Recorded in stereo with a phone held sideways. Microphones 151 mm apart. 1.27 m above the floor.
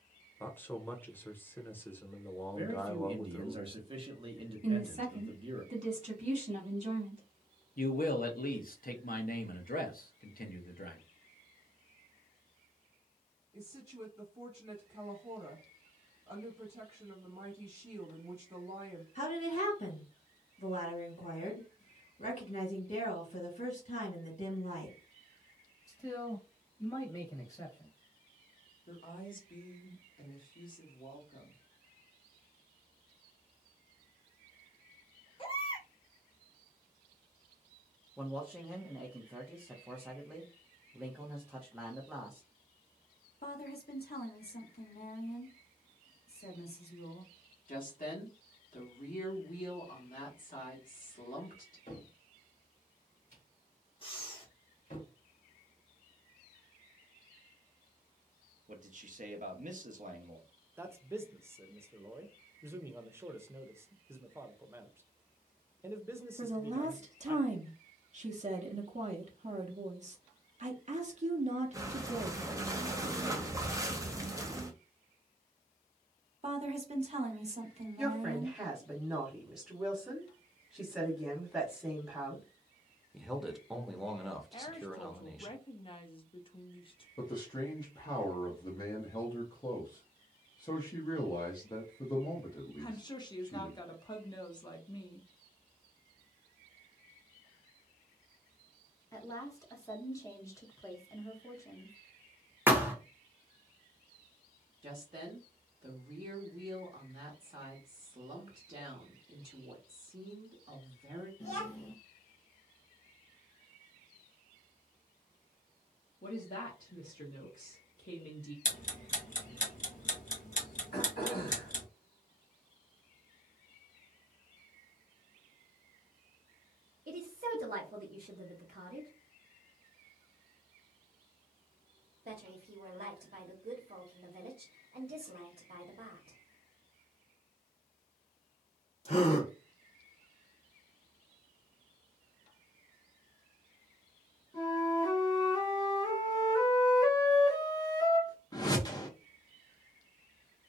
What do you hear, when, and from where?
0.4 s a man speaking: 10° left (ahead or behind), 0.6 m
2.5 s a man speaking: 35° right (ahead or behind), 0.7 m
4.6 s a woman speaking: 50° right (ahead or behind), 0.8 m
7.8 s a man speaking: 65° left (ahead or behind), 0.6 m
13.5 s a woman speaking: 35° right (ahead or behind), 1.2 m
19.1 s a woman speaking: 45° left (ahead or behind), 1.3 m
25.9 s a man speaking: 25° left (ahead or behind), 0.9 m
28.9 s a woman speaking: 60° left (ahead or behind), 1.0 m
35.4 s a baby crying: 35° left (ahead or behind), 0.7 m
38.2 s a man speaking: 5° right (ahead or behind), 0.5 m
43.4 s a woman speaking: 80° left, 0.8 m
47.7 s a woman speaking: 60° left (ahead or behind), 0.9 m
51.9 s a cupboard door: 50° left (ahead or behind), 1.4 m
54.0 s breathing: 35° left (ahead or behind), 0.8 m
58.7 s a man speaking: 55° right (ahead or behind), 0.6 m
60.8 s a man speaking: 15° right (ahead or behind), 0.5 m
66.4 s a woman speaking: 45° right (ahead or behind), 0.7 m
71.7 s breathing: 20° right (ahead or behind), 0.6 m
76.4 s a woman speaking: 45° right (ahead or behind), 0.8 m
78.0 s a woman speaking: 10° right (ahead or behind), 1.1 m
83.1 s a man speaking: centre (ahead or behind), 0.6 m
84.5 s a woman speaking: 35° left (ahead or behind), 0.5 m
87.2 s a man speaking: 25° left (ahead or behind), 0.6 m
92.8 s a woman speaking: 25° left (ahead or behind), 0.6 m
99.1 s a woman speaking: 20° left (ahead or behind), 0.8 m
102.7 s a thud: 10° right (ahead or behind), 0.7 m
104.8 s a woman speaking: 40° right (ahead or behind), 0.8 m
111.4 s a child speaking: 45° left (ahead or behind), 0.6 m
116.2 s a woman speaking: 50° left (ahead or behind), 0.7 m
118.7 s ticking: 55° left (ahead or behind), 0.6 m
120.9 s throat clearing: 80° left, 1.0 m
127.1 s a woman speaking: 60° right (ahead or behind), 0.7 m
132.2 s a woman speaking: 60° right (ahead or behind), 0.8 m
139.1 s a gasp: 45° left (ahead or behind), 0.9 m
144.5 s a flute: 25° left (ahead or behind), 1.1 m
148.5 s a whoosh: 25° left (ahead or behind), 0.5 m